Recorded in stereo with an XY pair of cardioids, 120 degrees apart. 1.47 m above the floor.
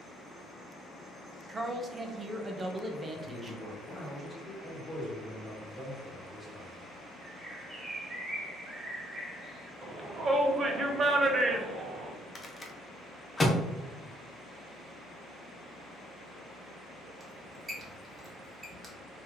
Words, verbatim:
Charles had here a double advantage. Oh, the humanities!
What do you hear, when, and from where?
1.5 s a man speaking: 25° right, 0.7 m
3.1 s a man speaking: 5° left, 1.9 m
4.6 s a man speaking: straight ahead, 1.9 m
7.2 s a bird: 25° right, 1.0 m
9.8 s a shout: 30° right, 0.9 m
12.3 s a rattle: 20° left, 0.7 m
17.2 s a squeak: 20° right, 1.8 m